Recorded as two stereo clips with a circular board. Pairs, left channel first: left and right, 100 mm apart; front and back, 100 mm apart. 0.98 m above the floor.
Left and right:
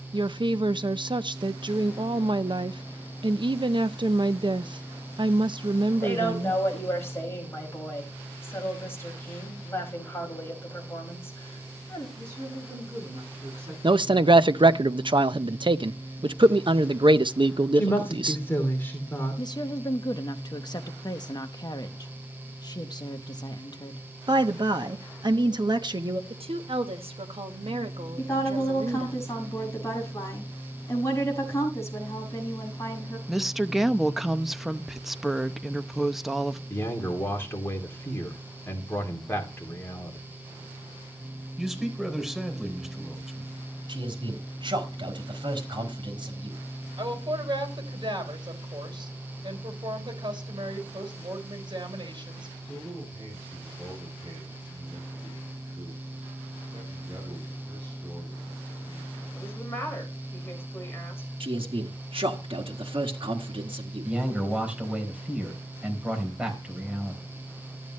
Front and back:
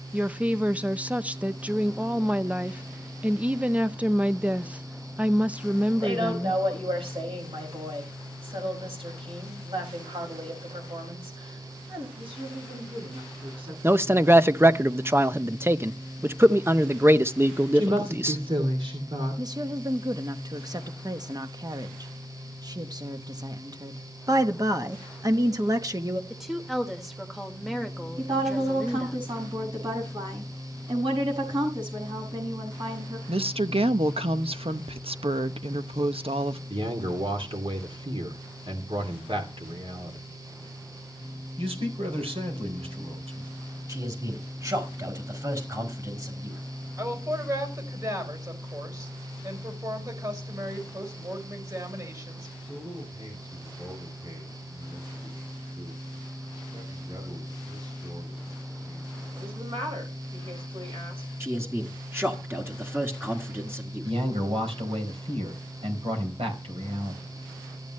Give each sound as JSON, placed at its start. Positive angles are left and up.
{"t": 0.1, "sound": "a woman speaking", "azimuth_deg": -105, "distance_m": 0.7}
{"t": 6.0, "sound": "a woman speaking", "azimuth_deg": 155, "distance_m": 6.0}
{"t": 12.2, "sound": "a woman speaking", "azimuth_deg": -155, "distance_m": 9.5}
{"t": 13.8, "sound": "a man speaking", "azimuth_deg": -115, "distance_m": 0.7}
{"t": 17.8, "sound": "a woman speaking", "azimuth_deg": 160, "distance_m": 2.5}
{"t": 19.4, "sound": "a woman speaking", "azimuth_deg": 135, "distance_m": 1.1}
{"t": 24.3, "sound": "a woman speaking", "azimuth_deg": -130, "distance_m": 1.2}
{"t": 26.3, "sound": "a woman speaking", "azimuth_deg": -95, "distance_m": 1.4}
{"t": 28.2, "sound": "a woman speaking", "azimuth_deg": 150, "distance_m": 6.5}
{"t": 33.3, "sound": "a woman speaking", "azimuth_deg": -175, "distance_m": 0.8}
{"t": 36.7, "sound": "a man speaking", "azimuth_deg": 155, "distance_m": 2.5}
{"t": 41.6, "sound": "a man speaking", "azimuth_deg": -175, "distance_m": 4.0}
{"t": 43.9, "sound": "a man speaking", "azimuth_deg": -130, "distance_m": 4.5}
{"t": 47.0, "sound": "a woman speaking", "azimuth_deg": -130, "distance_m": 4.0}
{"t": 52.6, "sound": "a man speaking", "azimuth_deg": -135, "distance_m": 8.0}
{"t": 59.4, "sound": "a woman speaking", "azimuth_deg": 160, "distance_m": 5.5}
{"t": 61.4, "sound": "a man speaking", "azimuth_deg": -115, "distance_m": 1.7}
{"t": 64.0, "sound": "a man speaking", "azimuth_deg": -170, "distance_m": 4.0}